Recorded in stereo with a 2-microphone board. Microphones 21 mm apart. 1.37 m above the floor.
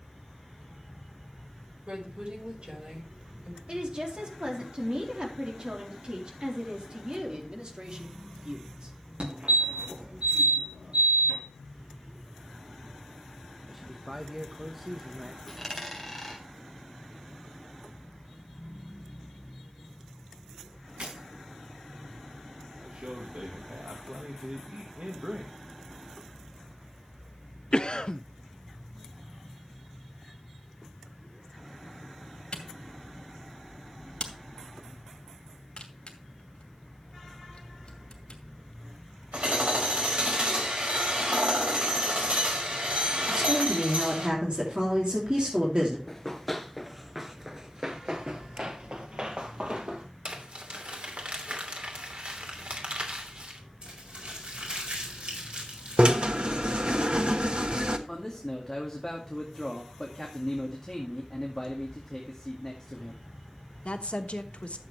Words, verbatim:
Bread the pudding with jelly. It is just as pleasant to me to have pretty children to teach as it is to you. The administration yields. Five-year closed season, right? I showed they have plenty to eat and drink. How it happens that following so peaceful a business. On this note, I was about to withdraw, but Captain Nemo detained me and invited me to take a seat next to him. That subject was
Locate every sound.
1.9 s a woman speaking: 60° right (ahead or behind), 5 m
3.7 s a woman speaking: 50° right (ahead or behind), 3.5 m
7.3 s a man speaking: 45° right (ahead or behind), 2.5 m
9.2 s a fire alarm: 60° right (ahead or behind), 2 m
13.7 s a man speaking: 15° right (ahead or behind), 1.0 m
15.5 s a dropped coin: 5° left (ahead or behind), 4 m
21.0 s breaking glass: 80° right, 5.5 m
22.8 s a man speaking: 75° right (ahead or behind), 1.7 m
27.7 s a cough: 45° left (ahead or behind), 0.5 m
32.5 s a camera shutter: 55° left (ahead or behind), 2.5 m
39.3 s hammering: 75° right (ahead or behind), 4.5 m
43.3 s a woman speaking: 50° right (ahead or behind), 3 m
46.1 s running footsteps: 15° left (ahead or behind), 1.6 m; by 50.1 s 60° right (ahead or behind), 3 m
50.2 s crumpling: 70° right (ahead or behind), 3 m
53.8 s crumpling: 75° right (ahead or behind), 4.5 m
56.0 s a drill: 55° right (ahead or behind), 1.2 m
58.1 s a man speaking: 15° left (ahead or behind), 2 m
63.9 s a woman speaking: 70° left (ahead or behind), 1.3 m